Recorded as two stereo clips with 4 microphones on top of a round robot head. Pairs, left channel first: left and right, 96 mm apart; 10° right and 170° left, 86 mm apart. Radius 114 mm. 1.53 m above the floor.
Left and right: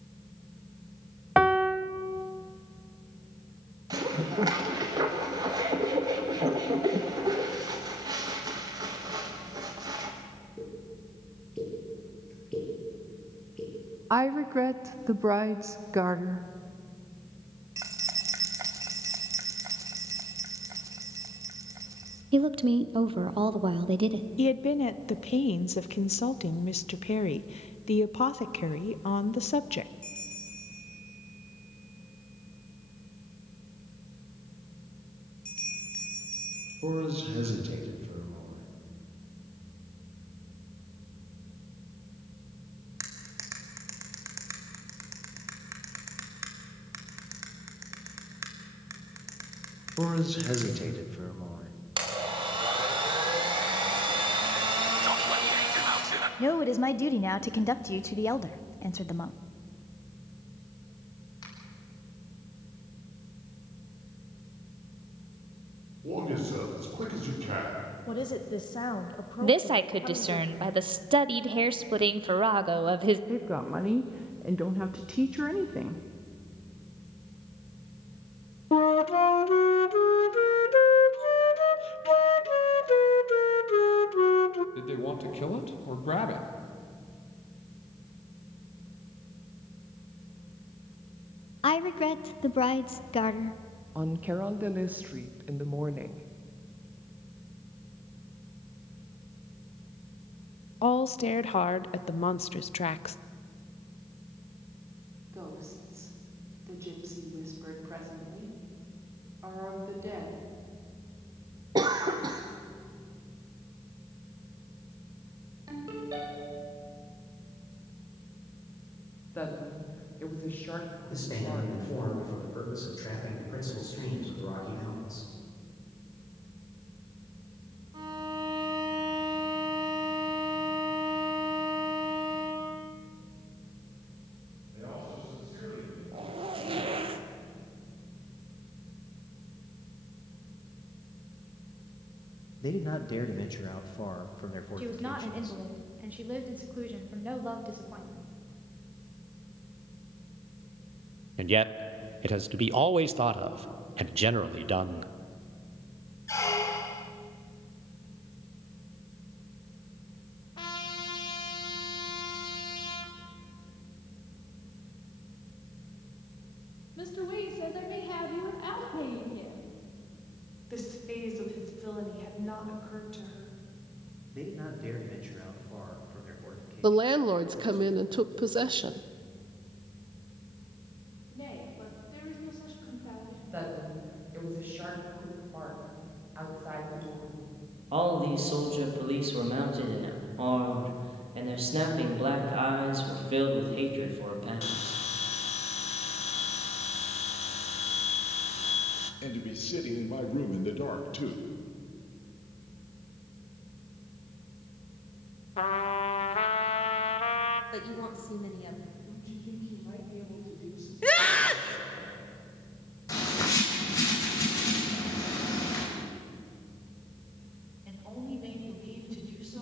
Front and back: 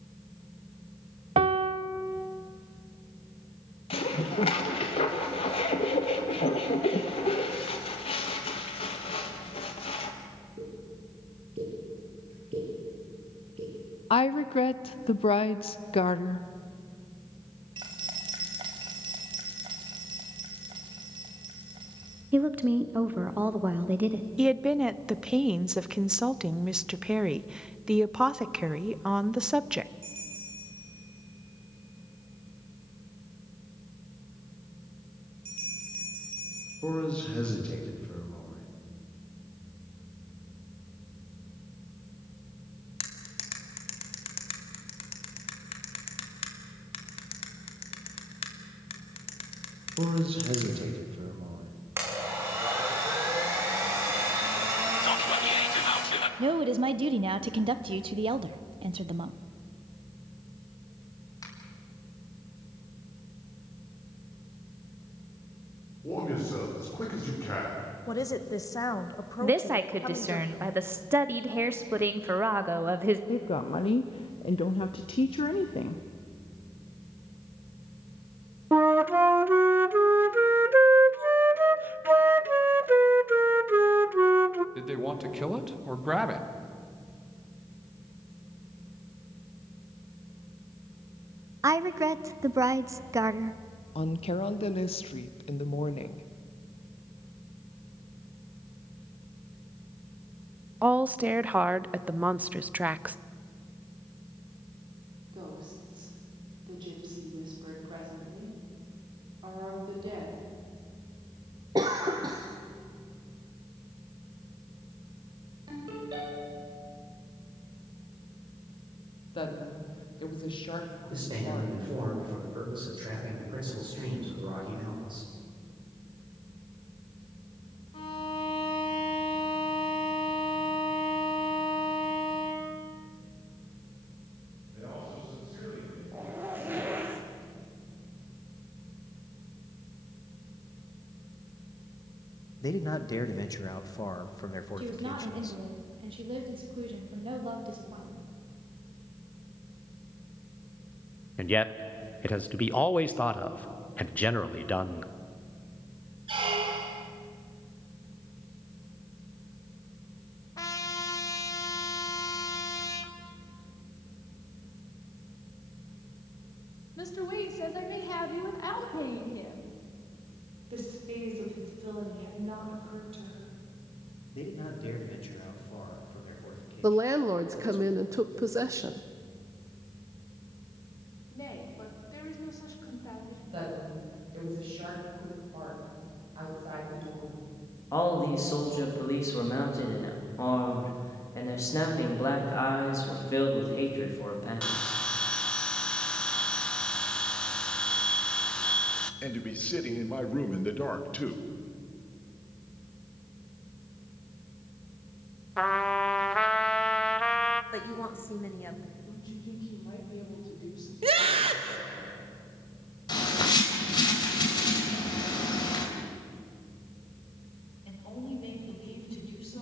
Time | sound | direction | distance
1.4 | a piano | 170° right | 0.8 m
3.9 | dishes clattering | 35° right | 1.4 m
10.6 | a pop | 175° left | 9 m
14.1 | a woman speaking | 25° right | 0.6 m
17.8 | keys jangling | 145° right | 1.1 m
22.3 | a woman speaking | 115° right | 0.9 m
24.4 | a woman speaking | 90° left | 0.6 m
30.0 | a bell | 170° left | 5.5 m
36.8 | a man speaking | 90° right | 3 m
43.0 | cutlery clinking | 25° right | 1.2 m
50.0 | a man speaking | straight behind | 1.9 m
52.0 | a blender | 125° right | 4 m
55.0 | whispering | 35° right | 0.7 m
56.4 | a woman speaking | 150° left | 0.8 m
61.4 | a finger snap | 40° left | 5.5 m
66.0 | a man speaking | 75° right | 5 m
68.1 | a woman speaking | 40° left | 1.2 m
69.4 | a woman speaking | 120° right | 0.9 m
73.3 | a woman speaking | 10° right | 0.8 m
78.7 | a flute | 100° left | 0.5 m
84.8 | a man speaking | 85° left | 1.8 m
91.6 | a woman speaking | 115° left | 0.6 m
94.0 | a woman speaking | 15° right | 0.8 m
100.8 | a woman speaking | 100° left | 0.6 m
105.3 | a woman speaking | 150° right | 5.5 m
111.8 | a cough | 130° right | 0.8 m
115.7 | a ringtone | 140° right | 7 m
119.3 | a woman speaking | 15° left | 3 m
121.1 | a man speaking | 140° left | 7 m
127.9 | a violin | 40° right | 2.5 m
134.7 | a man speaking | 135° right | 9.5 m
136.1 | a zipper | 115° right | 1.1 m
142.6 | a man speaking | 40° left | 1.5 m
144.8 | a woman speaking | 165° right | 3 m
151.4 | a man speaking | 85° right | 0.8 m
156.3 | a squeak | 150° left | 1.5 m
160.6 | a trumpet | 45° left | 1.5 m
167.0 | a woman speaking | 40° left | 3 m
170.7 | a woman speaking | straight behind | 5.5 m
174.3 | a man speaking | 10° right | 4 m
176.8 | a woman speaking | 125° right | 0.7 m
181.3 | a woman speaking | 40° left | 5 m
183.5 | a woman speaking | 160° right | 9.5 m
187.9 | a man speaking | 70° right | 3.5 m
194.6 | a bell | 70° left | 0.6 m
199.2 | a man speaking | 65° left | 2 m
205.6 | a trumpet | 75° left | 0.9 m
207.7 | a woman speaking | 55° left | 2.5 m
209.1 | a woman speaking | 25° left | 5.5 m
211.0 | a scream | 170° left | 2 m
213.1 | a bird | 30° left | 4.5 m
217.8 | a woman speaking | 15° right | 8 m